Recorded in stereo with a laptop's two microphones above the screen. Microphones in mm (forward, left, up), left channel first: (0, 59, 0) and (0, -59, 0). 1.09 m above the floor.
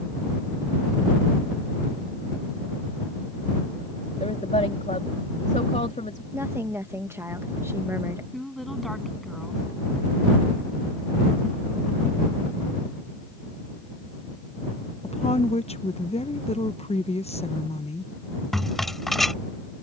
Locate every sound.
4.2 s a woman speaking: 75° left (ahead or behind)
6.3 s a woman speaking: 20° right (ahead or behind)
8.3 s a woman speaking: centre (ahead or behind)
15.0 s a woman speaking: 60° left (ahead or behind)
18.5 s a rattle: centre (ahead or behind)